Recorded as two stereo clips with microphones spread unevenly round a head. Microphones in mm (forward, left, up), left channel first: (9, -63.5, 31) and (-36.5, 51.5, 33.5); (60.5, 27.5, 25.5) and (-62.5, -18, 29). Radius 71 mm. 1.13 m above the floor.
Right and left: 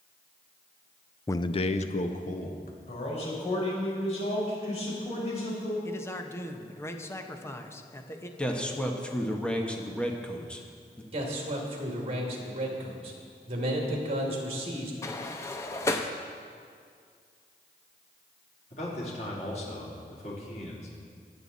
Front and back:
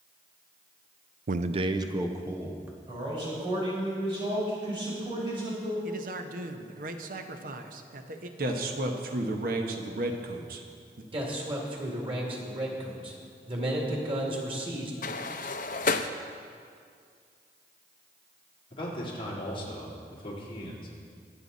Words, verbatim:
When the days grow cold. Charles accordingly resolved to support his authority. It is our doom, the great sacrifice. At the it Death swept through the ranks of the Redcoats. Death swept through the ranks of the Redcoats. The minute the guns were seized. About this time also, the Phocaeans,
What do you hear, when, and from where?
1.3 s a man speaking: 140° right, 0.5 m; by 2.8 s 80° right, 1.9 m
2.9 s a man speaking: 105° right, 5.5 m
5.8 s a man speaking: 140° right, 1.0 m
8.4 s a man speaking: 150° right, 1.4 m
11.1 s a man speaking: 150° left, 2.5 m
15.0 s a sliding door: straight ahead, 0.6 m
18.7 s a man speaking: 30° right, 3.5 m